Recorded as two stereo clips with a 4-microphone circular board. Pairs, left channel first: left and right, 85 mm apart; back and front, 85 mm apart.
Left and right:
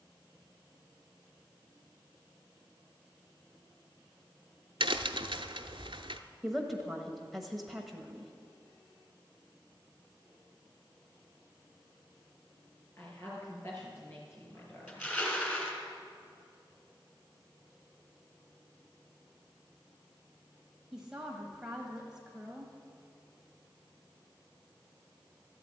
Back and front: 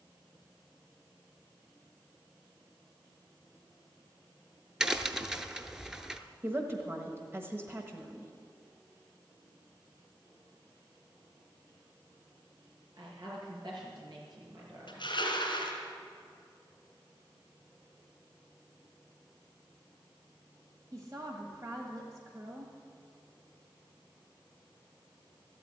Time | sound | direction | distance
4.8 | a crack | 85° right | 0.7 m
6.4 | a woman speaking | straight ahead | 1.2 m
13.0 | a woman speaking | 30° left | 5.5 m
14.9 | crushing | 160° left | 2.5 m
20.9 | a woman speaking | 10° right | 1.4 m